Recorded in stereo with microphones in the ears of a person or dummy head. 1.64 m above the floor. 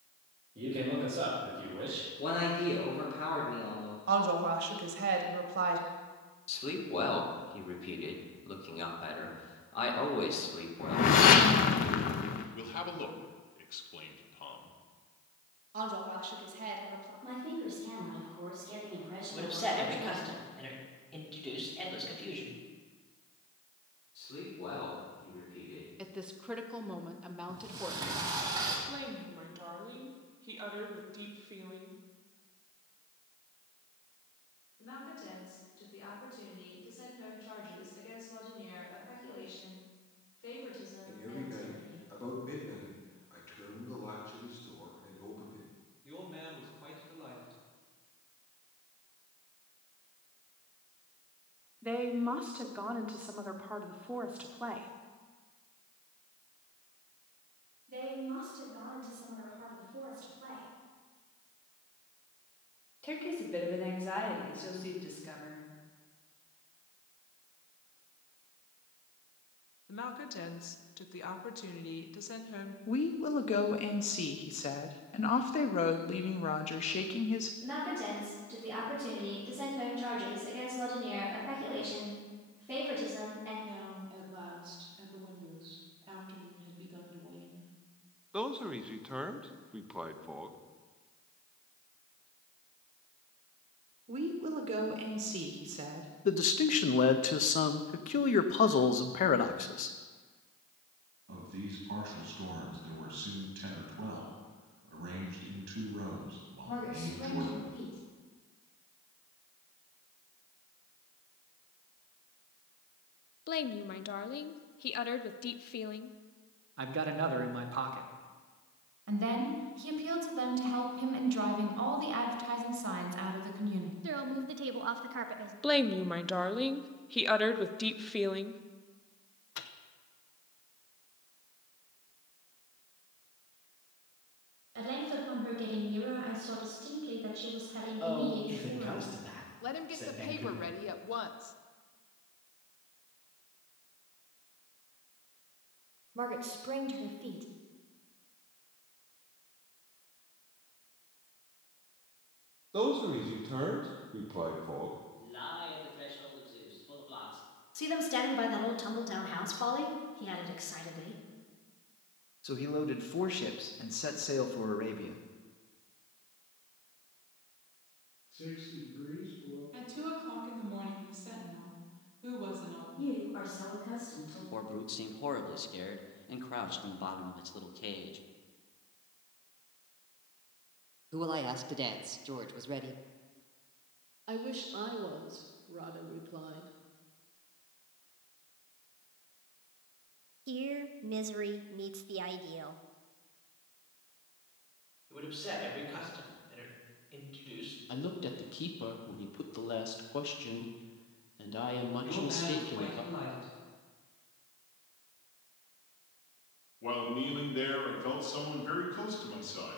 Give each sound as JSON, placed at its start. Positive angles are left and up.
{"t": 0.6, "sound": "a man speaking", "side_deg": -35, "distance_m": 3.0}
{"t": 2.2, "sound": "a man speaking", "side_deg": 55, "distance_m": 1.9}
{"t": 4.1, "sound": "a woman speaking", "side_deg": -60, "distance_m": 1.3}
{"t": 6.5, "sound": "a man speaking", "side_deg": 40, "distance_m": 1.9}
{"t": 10.8, "sound": "a whoosh", "side_deg": 50, "distance_m": 0.7}
{"t": 12.6, "sound": "a man speaking", "side_deg": 55, "distance_m": 1.6}
{"t": 15.7, "sound": "a woman speaking", "side_deg": -50, "distance_m": 2.5}
{"t": 17.2, "sound": "a woman speaking", "side_deg": -25, "distance_m": 3.5}
{"t": 19.3, "sound": "a man speaking", "side_deg": 5, "distance_m": 3.5}
{"t": 24.1, "sound": "a man speaking", "side_deg": 75, "distance_m": 4.5}
{"t": 26.0, "sound": "a woman speaking", "side_deg": -5, "distance_m": 0.9}
{"t": 27.5, "sound": "a sliding door", "side_deg": -20, "distance_m": 1.9}
{"t": 28.9, "sound": "a woman speaking", "side_deg": -20, "distance_m": 2.0}
{"t": 34.8, "sound": "a woman speaking", "side_deg": 85, "distance_m": 5.0}
{"t": 41.1, "sound": "a man speaking", "side_deg": 20, "distance_m": 3.5}
{"t": 46.0, "sound": "a man speaking", "side_deg": 5, "distance_m": 3.0}
{"t": 51.8, "sound": "a woman speaking", "side_deg": -10, "distance_m": 0.9}
{"t": 57.9, "sound": "a woman speaking", "side_deg": -55, "distance_m": 4.5}
{"t": 63.0, "sound": "a woman speaking", "side_deg": 15, "distance_m": 3.0}
{"t": 69.9, "sound": "a woman speaking", "side_deg": 70, "distance_m": 1.1}
{"t": 72.9, "sound": "a woman speaking", "side_deg": 40, "distance_m": 0.9}
{"t": 77.6, "sound": "a woman speaking", "side_deg": -10, "distance_m": 4.0}
{"t": 83.6, "sound": "a woman speaking", "side_deg": -25, "distance_m": 3.0}
{"t": 88.3, "sound": "a man speaking", "side_deg": -5, "distance_m": 0.5}
{"t": 94.1, "sound": "a woman speaking", "side_deg": -40, "distance_m": 1.0}
{"t": 96.2, "sound": "a man speaking", "side_deg": 45, "distance_m": 0.7}
{"t": 101.3, "sound": "a man speaking", "side_deg": -80, "distance_m": 2.0}
{"t": 106.7, "sound": "a woman speaking", "side_deg": 80, "distance_m": 4.0}
{"t": 113.5, "sound": "a woman speaking", "side_deg": 60, "distance_m": 0.5}
{"t": 116.8, "sound": "a man speaking", "side_deg": -75, "distance_m": 1.1}
{"t": 119.1, "sound": "a woman speaking", "side_deg": -75, "distance_m": 1.7}
{"t": 124.0, "sound": "a woman speaking", "side_deg": -75, "distance_m": 1.0}
{"t": 125.6, "sound": "a woman speaking", "side_deg": 5, "distance_m": 0.5}
{"t": 129.6, "sound": "a microwave", "side_deg": 70, "distance_m": 0.6}
{"t": 134.8, "sound": "a woman speaking", "side_deg": -75, "distance_m": 1.7}
{"t": 138.0, "sound": "a man speaking", "side_deg": 10, "distance_m": 3.0}
{"t": 139.6, "sound": "a woman speaking", "side_deg": 85, "distance_m": 0.6}
{"t": 146.2, "sound": "a woman speaking", "side_deg": -40, "distance_m": 1.1}
{"t": 152.7, "sound": "a man speaking", "side_deg": -30, "distance_m": 1.1}
{"t": 155.1, "sound": "a man speaking", "side_deg": 40, "distance_m": 4.5}
{"t": 157.8, "sound": "a woman speaking", "side_deg": 80, "distance_m": 2.0}
{"t": 162.4, "sound": "a man speaking", "side_deg": 55, "distance_m": 0.8}
{"t": 168.3, "sound": "a man speaking", "side_deg": 85, "distance_m": 3.0}
{"t": 169.7, "sound": "a woman speaking", "side_deg": -35, "distance_m": 5.5}
{"t": 173.0, "sound": "a woman speaking", "side_deg": 75, "distance_m": 3.0}
{"t": 174.5, "sound": "a man speaking", "side_deg": 65, "distance_m": 1.3}
{"t": 181.1, "sound": "a woman speaking", "side_deg": -25, "distance_m": 0.8}
{"t": 184.3, "sound": "a woman speaking", "side_deg": -40, "distance_m": 0.5}
{"t": 190.5, "sound": "a woman speaking", "side_deg": -70, "distance_m": 0.6}
{"t": 195.1, "sound": "a man speaking", "side_deg": 5, "distance_m": 5.0}
{"t": 197.9, "sound": "a woman speaking", "side_deg": 70, "distance_m": 0.9}
{"t": 202.0, "sound": "a man speaking", "side_deg": 60, "distance_m": 3.5}
{"t": 206.8, "sound": "a man speaking", "side_deg": 85, "distance_m": 3.0}